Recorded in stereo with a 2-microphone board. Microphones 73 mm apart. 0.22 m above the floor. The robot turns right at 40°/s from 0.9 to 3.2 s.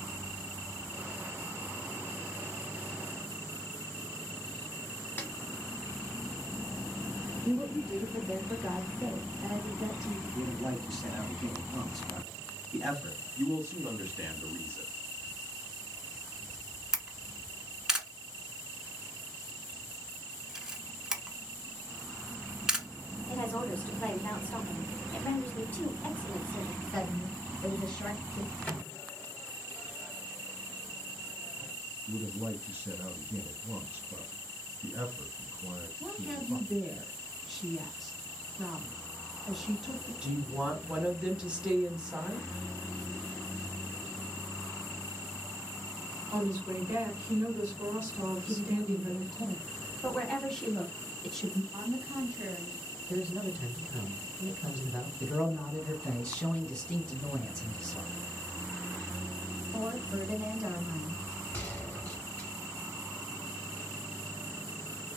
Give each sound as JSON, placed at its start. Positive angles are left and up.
{"t": 5.2, "sound": "a snare drum", "side_deg": 30, "distance_m": 0.8}
{"t": 7.4, "sound": "a woman speaking", "side_deg": -10, "distance_m": 1.2}
{"t": 10.3, "sound": "a man speaking", "side_deg": 5, "distance_m": 1.4}
{"t": 13.3, "sound": "a man speaking", "side_deg": -35, "distance_m": 1.4}
{"t": 16.9, "sound": "a camera shutter", "side_deg": -10, "distance_m": 0.8}
{"t": 23.3, "sound": "a woman speaking", "side_deg": 25, "distance_m": 1.2}
{"t": 26.9, "sound": "a woman speaking", "side_deg": 10, "distance_m": 2.0}
{"t": 28.6, "sound": "a microwave", "side_deg": 20, "distance_m": 1.2}
{"t": 32.1, "sound": "a man speaking", "side_deg": -25, "distance_m": 1.8}
{"t": 36.0, "sound": "a woman speaking", "side_deg": 0, "distance_m": 1.3}
{"t": 40.2, "sound": "a woman speaking", "side_deg": -15, "distance_m": 1.3}
{"t": 46.3, "sound": "a woman speaking", "side_deg": -20, "distance_m": 1.4}
{"t": 48.5, "sound": "a woman speaking", "side_deg": 5, "distance_m": 1.1}
{"t": 51.7, "sound": "a woman speaking", "side_deg": -15, "distance_m": 1.4}
{"t": 53.1, "sound": "a man speaking", "side_deg": -20, "distance_m": 2.5}
{"t": 55.2, "sound": "a man speaking", "side_deg": 10, "distance_m": 2.5}
{"t": 59.7, "sound": "a woman speaking", "side_deg": -15, "distance_m": 1.9}
{"t": 61.5, "sound": "a gunshot", "side_deg": 25, "distance_m": 1.3}